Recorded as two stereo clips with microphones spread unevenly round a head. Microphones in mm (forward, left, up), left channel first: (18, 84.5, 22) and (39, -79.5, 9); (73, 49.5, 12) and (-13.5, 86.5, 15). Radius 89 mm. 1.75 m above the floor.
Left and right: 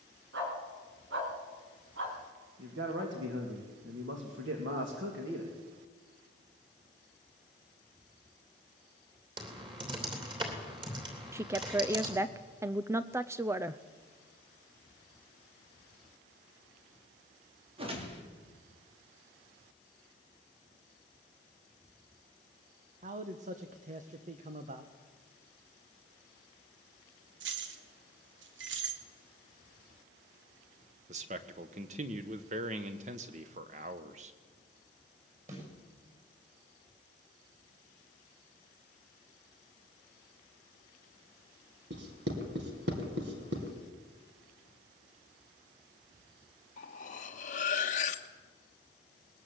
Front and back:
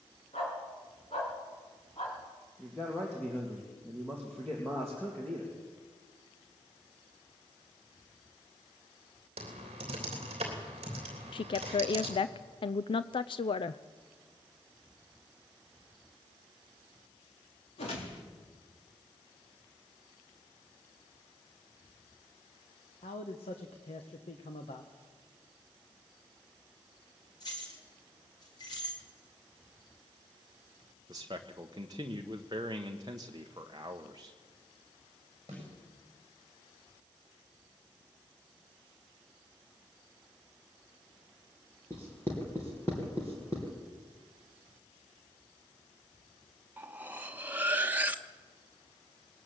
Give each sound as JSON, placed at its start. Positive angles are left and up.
{"t": 0.3, "sound": "a dog barking", "azimuth_deg": -75, "distance_m": 5.0}
{"t": 2.6, "sound": "a man speaking", "azimuth_deg": -110, "distance_m": 2.5}
{"t": 9.4, "sound": "typing on a keyboard", "azimuth_deg": -150, "distance_m": 3.0}
{"t": 11.3, "sound": "a woman speaking", "azimuth_deg": -5, "distance_m": 0.5}
{"t": 17.8, "sound": "a whoosh", "azimuth_deg": -25, "distance_m": 4.0}
{"t": 23.0, "sound": "a man speaking", "azimuth_deg": -40, "distance_m": 1.2}
{"t": 27.4, "sound": "keys jangling", "azimuth_deg": -85, "distance_m": 1.5}
{"t": 31.1, "sound": "a man speaking", "azimuth_deg": -135, "distance_m": 1.2}
{"t": 35.5, "sound": "a snare drum", "azimuth_deg": -135, "distance_m": 8.0}
{"t": 41.9, "sound": "writing", "azimuth_deg": -95, "distance_m": 3.0}
{"t": 46.8, "sound": "cutlery clinking", "azimuth_deg": 95, "distance_m": 1.2}